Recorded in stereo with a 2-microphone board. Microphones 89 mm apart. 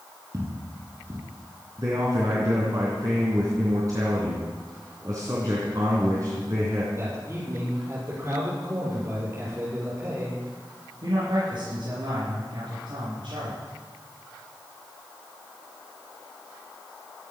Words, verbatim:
They often identified pain with immortality, a subject on which they had... That evening, at the crowded corner by the Café de la Paix, we not breakfast until nine after Tom and Charlie.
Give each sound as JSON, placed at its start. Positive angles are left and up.
{"t": 0.3, "sound": "footsteps", "side_deg": -40, "distance_m": 5.0}
{"t": 1.8, "sound": "a man speaking", "side_deg": -40, "distance_m": 3.5}
{"t": 7.0, "sound": "a man speaking", "side_deg": -30, "distance_m": 7.5}
{"t": 11.0, "sound": "a man speaking", "side_deg": -65, "distance_m": 8.0}